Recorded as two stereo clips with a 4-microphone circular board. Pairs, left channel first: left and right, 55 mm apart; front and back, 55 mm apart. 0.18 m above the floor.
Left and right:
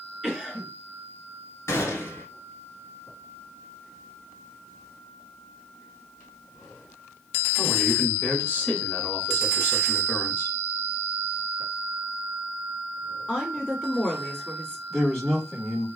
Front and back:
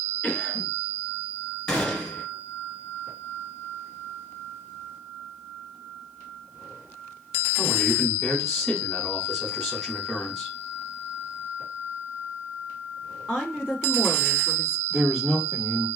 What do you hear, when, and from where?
0.2 s a cough: 10° left, 1.6 m
1.7 s a gunshot: 80° left, 1.3 m
7.6 s a man speaking: 95° left, 1.3 m
13.3 s a woman speaking: 140° left, 1.4 m
14.9 s a man speaking: 150° left, 1.2 m